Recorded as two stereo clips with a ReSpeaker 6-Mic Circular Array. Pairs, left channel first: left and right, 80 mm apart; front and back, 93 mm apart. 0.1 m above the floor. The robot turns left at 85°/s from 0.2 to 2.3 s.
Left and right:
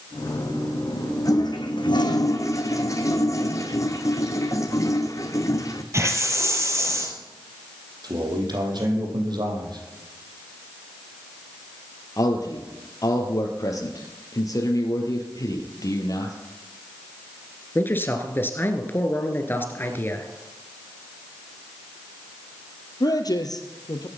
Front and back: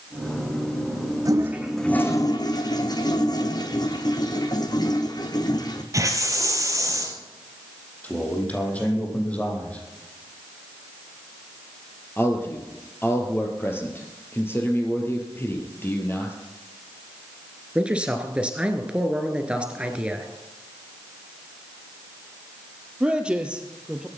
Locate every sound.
1.2 s a toilet flushing: 130° left, 1.6 m; by 5.8 s 45° left, 1.6 m
5.9 s a hiss: 135° right, 2.5 m
8.0 s a man speaking: 75° right, 4 m
12.2 s a man speaking: 60° left, 2.5 m
17.8 s a man speaking: 115° left, 1.9 m
23.0 s a man speaking: 105° left, 2.0 m